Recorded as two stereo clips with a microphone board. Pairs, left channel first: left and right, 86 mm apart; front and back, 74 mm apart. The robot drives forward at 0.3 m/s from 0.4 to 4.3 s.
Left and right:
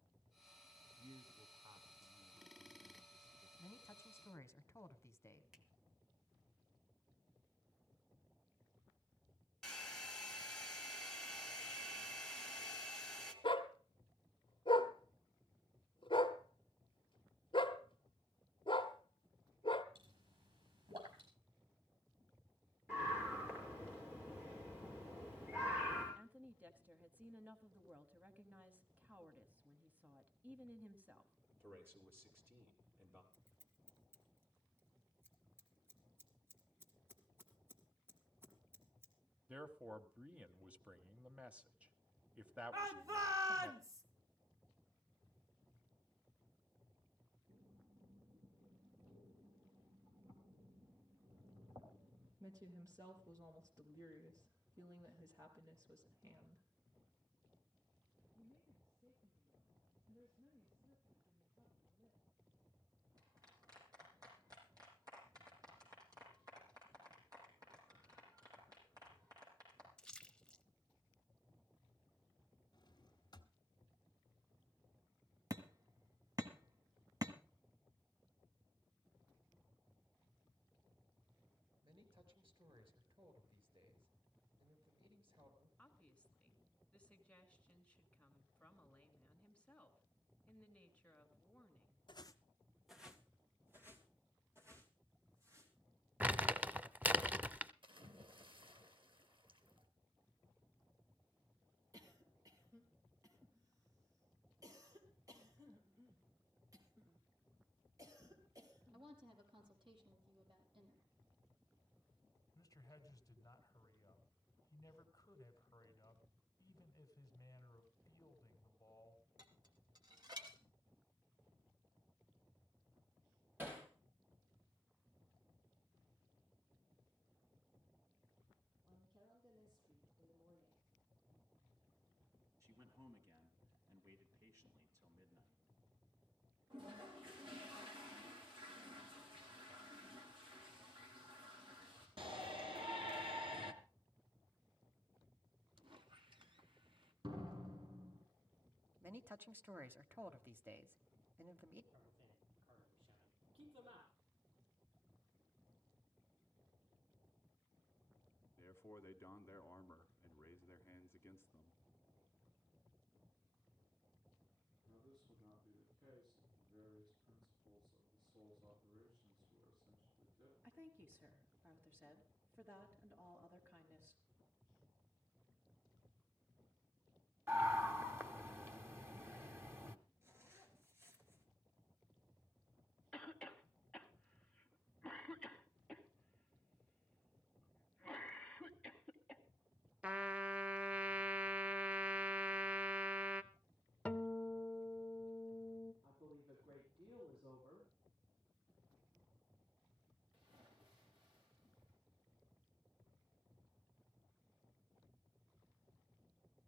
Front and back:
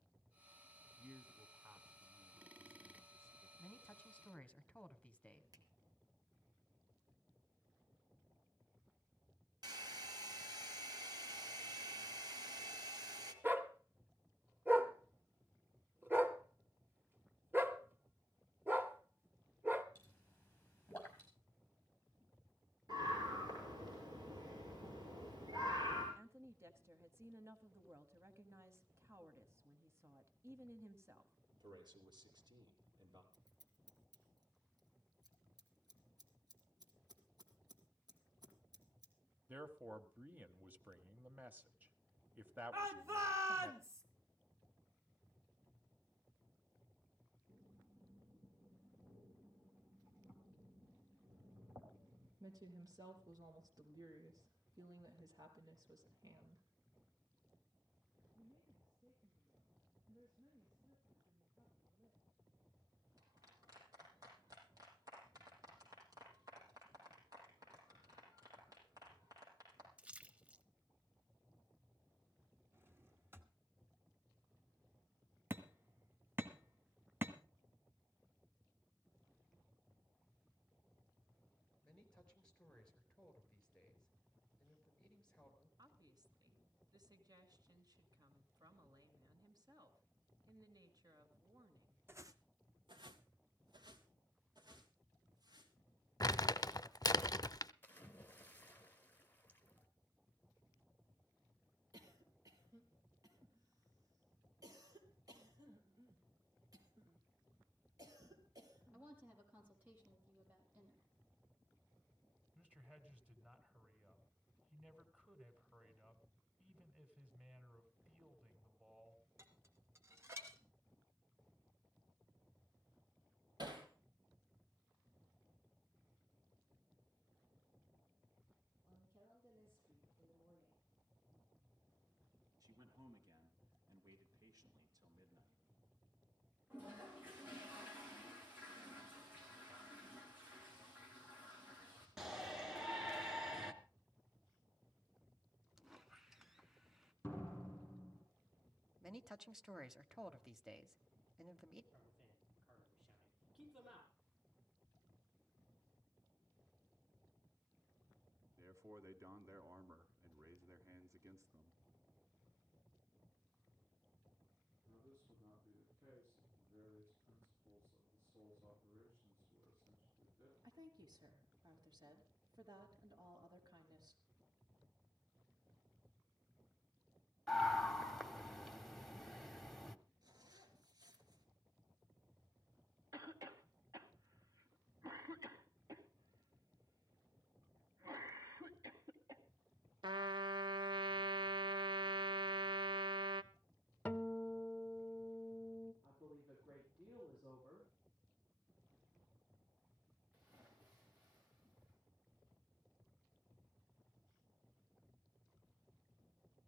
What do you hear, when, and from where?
1.0 s a man speaking: 100° right, 1.6 m; by 3.5 s 130° right, 1.9 m
3.6 s a man speaking: 50° left, 1.2 m; by 5.4 s 65° left, 1.1 m
5.5 s a finger snap: 175° right, 1.8 m
9.6 s a hair dryer: 175° left, 3 m
13.4 s a dog barking: 115° left, 1.3 m
19.9 s a pop: 70° right, 6 m
22.9 s a scream: 155° right, 6 m
26.1 s a woman speaking: 155° right, 1.2 m
31.6 s a man speaking: 155° right, 5.5 m
33.3 s scissors: 155° right, 2.5 m
39.5 s a man speaking: 150° right, 1.0 m
42.7 s a shout: 135° right, 3 m
47.5 s breathing: 120° right, 3.5 m
52.4 s a woman speaking: 145° right, 4.5 m
58.3 s a woman speaking: 135° right, 8.5 m
63.2 s a clap: 135° right, 8 m
70.0 s a splash: 150° left, 0.6 m
72.7 s a drawer: 125° left, 1.3 m
75.5 s hammering: 125° right, 1.5 m
81.8 s a man speaking: 80° right, 4.5 m
85.8 s a woman speaking: 165° left, 2.5 m
92.1 s footsteps: 120° left, 0.9 m; by 95.7 s 145° right, 5.5 m
96.2 s crumpling: 20° right, 0.6 m
97.8 s a splash: 65° right, 1.9 m
101.9 s a cough: 140° right, 5 m
108.9 s a woman speaking: 115° right, 6.5 m
112.5 s a man speaking: 115° left, 2.0 m
119.4 s dishes clattering: 125° right, 2.5 m
123.6 s hammering: 155° right, 4.5 m
128.9 s a woman speaking: 125° right, 8 m
132.6 s a man speaking: 140° right, 4 m
136.7 s a toilet flushing: 115° right, 5.5 m
142.2 s a shout: 100° right, 3 m
145.8 s a squeak: 95° right, 1.1 m
147.2 s a door slam: 65° right, 6.5 m
149.0 s a man speaking: 105° right, 0.9 m
151.9 s a man speaking: 95° right, 7 m
158.6 s a man speaking: 145° left, 1.6 m
164.9 s a man speaking: 125° right, 10 m
170.6 s a woman speaking: 155° right, 5 m
177.5 s a scream: 85° right, 1.3 m
180.2 s a zipper: 150° right, 2.5 m
183.1 s a cough: 170° left, 1.5 m
190.0 s a trumpet: 165° right, 0.7 m
194.1 s a guitar: 40° left, 0.7 m
196.0 s a woman speaking: 105° right, 7 m
200.3 s a splash: 110° right, 8.5 m